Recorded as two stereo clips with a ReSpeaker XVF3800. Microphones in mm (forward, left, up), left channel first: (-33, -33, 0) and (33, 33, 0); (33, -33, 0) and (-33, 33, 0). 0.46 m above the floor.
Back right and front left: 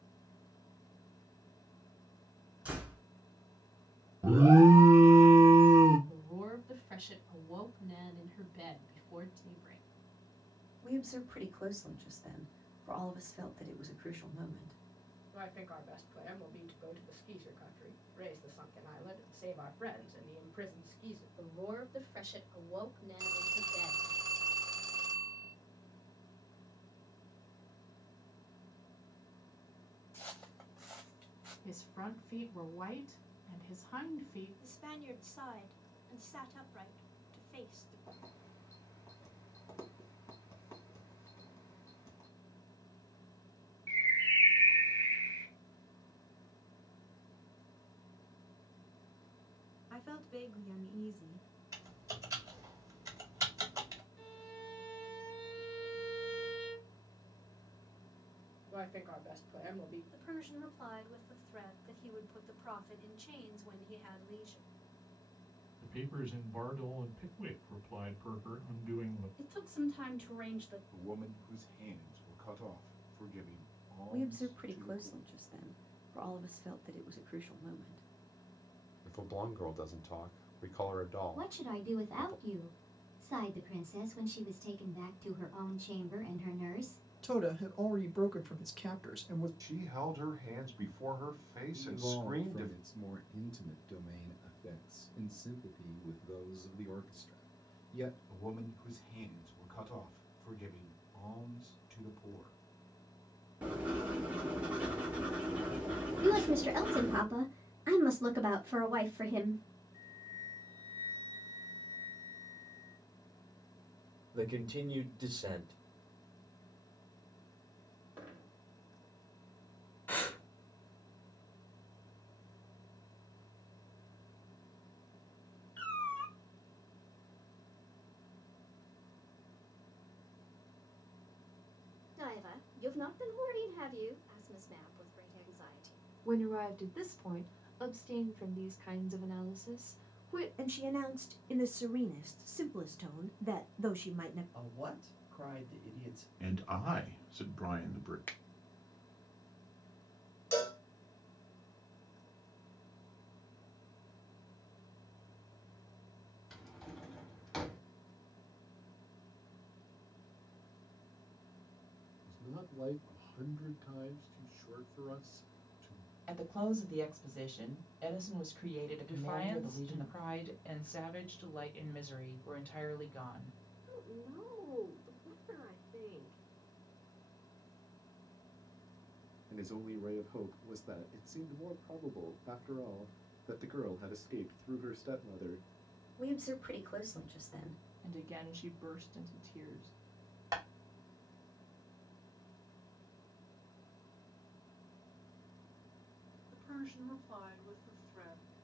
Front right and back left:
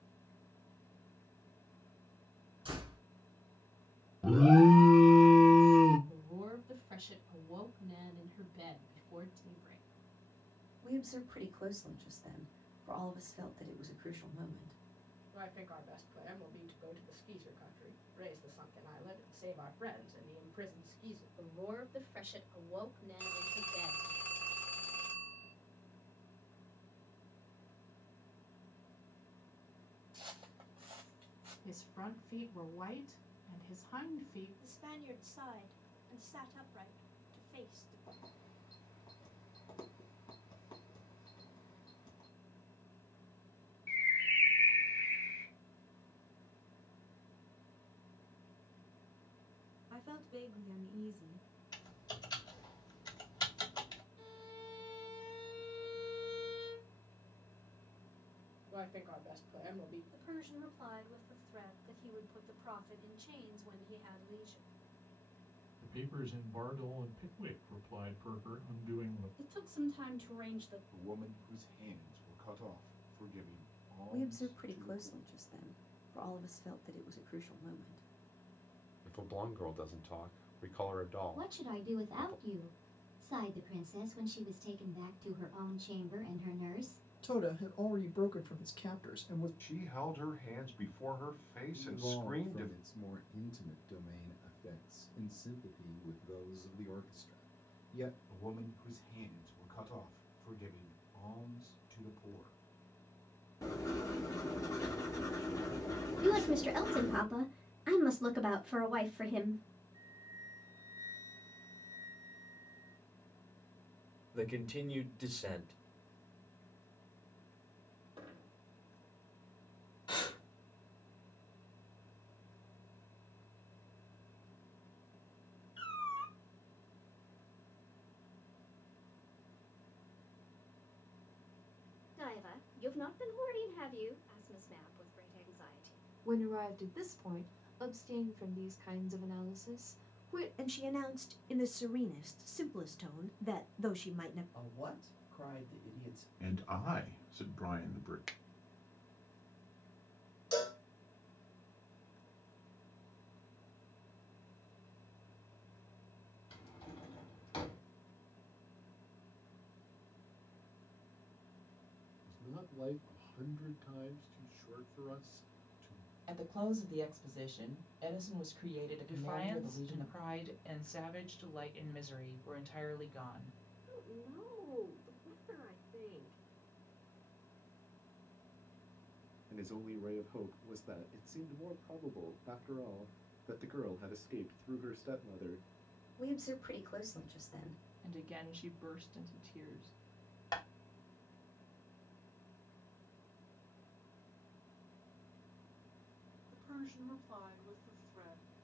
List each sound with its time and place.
2.6 s a door slam: 120° left, 1.6 m
4.2 s an alarm: 45° left, 0.7 m
6.1 s a woman speaking: 120° left, 3 m
10.8 s a woman speaking: 110° left, 3 m
15.3 s a woman speaking: 115° left, 2.5 m
21.4 s a woman speaking: 80° left, 1.6 m
23.2 s a phone ringing: 20° left, 1.0 m
30.1 s footsteps: 160° left, 0.8 m; by 31.5 s 120° left, 2 m
31.6 s a woman speaking: 80° right, 1.7 m
34.6 s a woman speaking: 145° left, 1.5 m
38.1 s keys jangling: 75° right, 1.9 m
43.9 s a bird: 85° right, 1.3 m
49.9 s a woman speaking: 140° left, 1.7 m
51.7 s typing on a keyboard: 5° right, 1.0 m
54.2 s a violin: 125° left, 2 m
58.7 s a woman speaking: 100° left, 3.5 m
60.1 s a woman speaking: 135° left, 1.6 m
65.8 s a man speaking: 120° left, 3 m
69.4 s a woman speaking: 120° left, 2.5 m
70.9 s a man speaking: 105° left, 2 m
74.1 s a woman speaking: 15° right, 0.8 m
79.0 s a man speaking: 110° right, 0.8 m
81.3 s a woman speaking: 100° left, 3.5 m
87.2 s a woman speaking: 45° right, 1.2 m
89.6 s a man speaking: 15° left, 1.3 m
91.7 s a man speaking: 55° right, 1.5 m
98.3 s a man speaking: 40° right, 2.5 m
103.6 s writing: 20° right, 1.3 m
106.2 s a woman speaking: 65° left, 1.1 m
109.9 s a flute: 100° left, 3 m
114.3 s a man speaking: 55° left, 1.1 m
118.2 s a dropped coin: 115° left, 3 m
120.1 s breathing: 70° right, 0.7 m
125.8 s a cat meowing: 65° right, 1.2 m
132.2 s a woman speaking: 15° left, 1.2 m
136.2 s a woman speaking: 110° left, 1.6 m
140.6 s a woman speaking: 40° left, 0.7 m
144.5 s a woman speaking: 25° right, 1.7 m
146.4 s a man speaking: 45° right, 1.0 m
148.3 s a finger snap: 145° right, 0.7 m
150.5 s a cowbell: 75° right, 1.9 m
156.5 s a drawer: 45° right, 1.7 m
162.2 s a man speaking: 85° left, 1.6 m
166.3 s a woman speaking: 115° left, 3 m
169.1 s a woman speaking: 105° right, 1.2 m
173.9 s a woman speaking: 85° left, 1.6 m
179.5 s a man speaking: 80° left, 1.0 m
186.2 s a woman speaking: 70° right, 1.6 m
188.0 s a woman speaking: 70° left, 1.0 m
190.5 s tapping: 5° right, 0.9 m
196.5 s a woman speaking: 125° left, 3 m